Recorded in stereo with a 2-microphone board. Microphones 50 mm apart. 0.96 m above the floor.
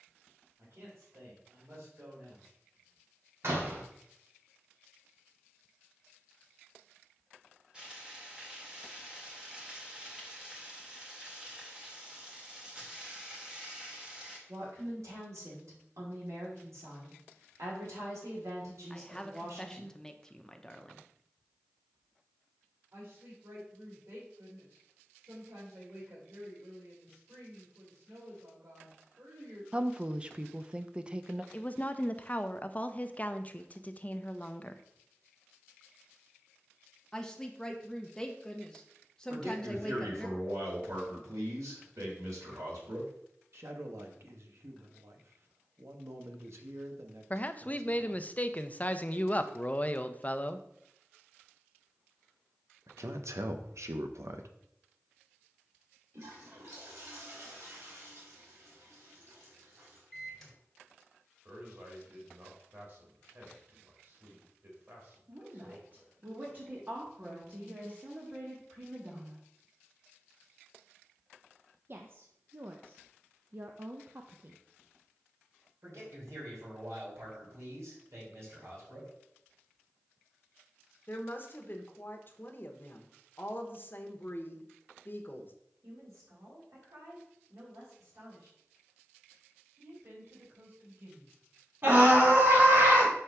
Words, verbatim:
I can't stay. I must go now. Whatcom and Townsend, on the American side, advertise the advantages I have of a Washington. confession to make to you, my darling. I sleep right through bake goodness. Sometimes I wake up very early in the spring before the snow is all gone. Earlier... Some foolish people think they take enough... It was not in the power of all his gallantry to detain her longer. I sleep right through bake goodness. Sometimes I wake up... for a while, partner, please. Begged Mister Osbrook. Shadow-like is human life. One moment is here, the next... Perhaps we've made a mistake in sizing you up, Roy, old fellow. I cannot tell, she replied. Hers I did not fasten head to my sleeve. It fastened... One night, we went to the opera to hear a celebrated prima donna. Yes, yours. Your own property. Forget your theory for a while, partner, please, begged Mister Osbrook. There must have been quite twenty of them, all of the same breed, beagles. Human skull? I cried, no less astonished. He had been to the coast of Guinea. Ah!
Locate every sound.
0.6 s a man speaking: 60° right (ahead or behind), 3 m
3.4 s a door slam: 55° right (ahead or behind), 1.5 m
7.7 s frying: 20° right (ahead or behind), 1.7 m
14.5 s a woman speaking: 85° right, 2.5 m
18.9 s a woman speaking: 10° left (ahead or behind), 0.6 m
22.9 s a woman speaking: 65° right (ahead or behind), 3.5 m
29.7 s a woman speaking: 20° right (ahead or behind), 0.5 m
31.5 s a woman speaking: 30° left (ahead or behind), 0.5 m
37.1 s a woman speaking: 10° left (ahead or behind), 0.9 m
39.3 s a man speaking: 85° right, 3 m
43.5 s a man speaking: 60° right (ahead or behind), 1.0 m
47.3 s a man speaking: 30° left (ahead or behind), 0.5 m
52.9 s a man speaking: 75° right (ahead or behind), 0.8 m
56.1 s a toilet flushing: 70° right (ahead or behind), 2.5 m
60.1 s a microwave: 5° left (ahead or behind), 2.5 m
61.5 s a man speaking: 60° right (ahead or behind), 3 m
65.3 s a woman speaking: 40° right (ahead or behind), 1.6 m
71.9 s a woman speaking: 50° right (ahead or behind), 0.5 m
75.8 s a man speaking: 70° right (ahead or behind), 3 m
81.1 s a woman speaking: 45° left (ahead or behind), 1.0 m
85.8 s a woman speaking: 85° right, 3.5 m
89.8 s a woman speaking: 65° right (ahead or behind), 3.5 m
91.8 s a scream: 55° right (ahead or behind), 3.5 m